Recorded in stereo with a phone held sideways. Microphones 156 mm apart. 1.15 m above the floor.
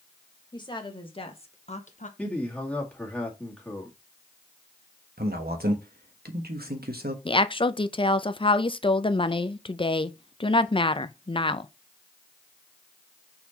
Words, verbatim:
He sat at his desk, occupied... Kitty hung up her hat and coat. Come now, Watson. Didn't you think yourself... The actual details of how you stole the money today do not matter now.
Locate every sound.
0.5 s a woman speaking: 30° left (ahead or behind), 1.7 m; by 2.1 s 55° left (ahead or behind), 1.0 m
2.2 s a man speaking: 10° left (ahead or behind), 2 m
5.2 s a man speaking: 80° right, 1.4 m
7.2 s a woman speaking: 35° left (ahead or behind), 0.5 m